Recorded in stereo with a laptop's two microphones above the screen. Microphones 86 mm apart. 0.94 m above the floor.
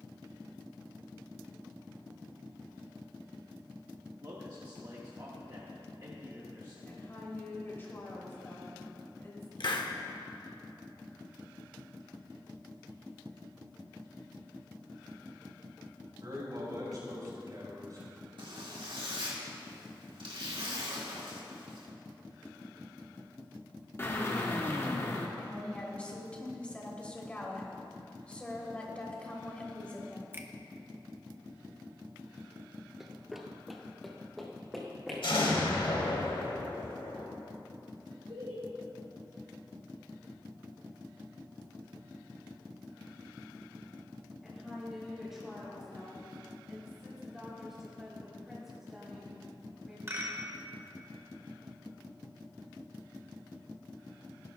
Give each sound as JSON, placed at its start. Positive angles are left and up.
{"t": 4.2, "sound": "a man speaking", "side_deg": -50, "distance_m": 1.4}
{"t": 6.8, "sound": "a woman speaking", "side_deg": 30, "distance_m": 3.0}
{"t": 9.6, "sound": "a hiss", "side_deg": 65, "distance_m": 1.0}
{"t": 16.2, "sound": "a man speaking", "side_deg": -45, "distance_m": 4.0}
{"t": 18.4, "sound": "a zipper", "side_deg": -70, "distance_m": 1.9}
{"t": 24.0, "sound": "a drill", "side_deg": 30, "distance_m": 1.7}
{"t": 25.4, "sound": "a woman speaking", "side_deg": 15, "distance_m": 3.0}
{"t": 30.3, "sound": "a finger snap", "side_deg": -25, "distance_m": 0.6}
{"t": 33.0, "sound": "running footsteps", "side_deg": -5, "distance_m": 0.9}
{"t": 35.2, "sound": "an explosion", "side_deg": 85, "distance_m": 3.0}
{"t": 38.3, "sound": "laughter", "side_deg": -75, "distance_m": 2.5}
{"t": 44.4, "sound": "a woman speaking", "side_deg": -5, "distance_m": 4.0}
{"t": 50.1, "sound": "a rattle", "side_deg": -30, "distance_m": 1.7}